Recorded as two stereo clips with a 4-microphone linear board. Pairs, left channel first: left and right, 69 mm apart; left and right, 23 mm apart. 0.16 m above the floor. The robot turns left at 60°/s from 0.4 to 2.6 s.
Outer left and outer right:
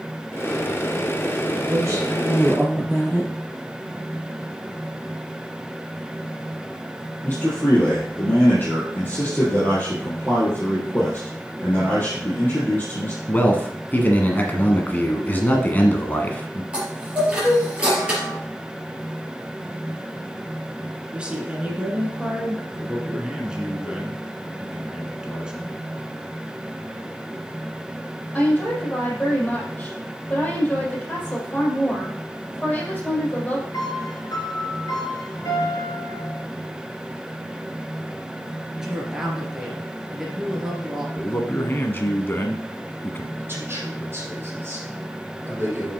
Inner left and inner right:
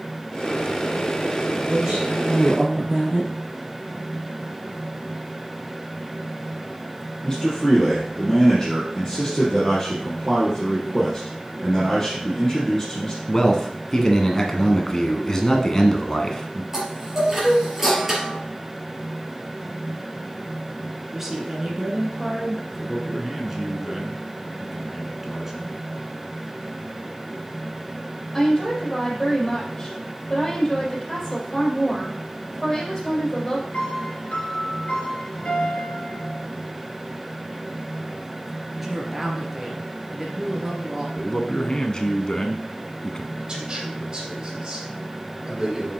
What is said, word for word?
which knew all about it. Mister Freeley, the manager, insisted that I should comply with the request and that I should be introduced to Mister Wealth, even in an economic view, is not the end of life. Receive any building card? For both your hands, you good. I enjoyed the ride very much, but I enjoyed the castle far more, for it was one of the local. You're bound to fail. Then who will help you all? Hold up your hands, you then. You can teach you what spaces. I beg you.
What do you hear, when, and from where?
1.6 s a woman speaking: 115° right, 5.5 m; by 3.3 s 175° right, 5.5 m
7.2 s a man speaking: 25° left (ahead or behind), 5.5 m
13.3 s a man speaking: 25° left (ahead or behind), 1.6 m
16.7 s a chime: 15° right (ahead or behind), 3.5 m
21.1 s a woman speaking: 15° right (ahead or behind), 2 m
22.7 s a man speaking: 10° right (ahead or behind), 2 m
28.3 s a woman speaking: 20° left (ahead or behind), 5.5 m
33.7 s a piano: 60° left (ahead or behind), 2.5 m
38.7 s a woman speaking: 10° right (ahead or behind), 2.5 m
41.2 s a man speaking: 30° left (ahead or behind), 1.1 m
43.4 s a man speaking: 30° right (ahead or behind), 5 m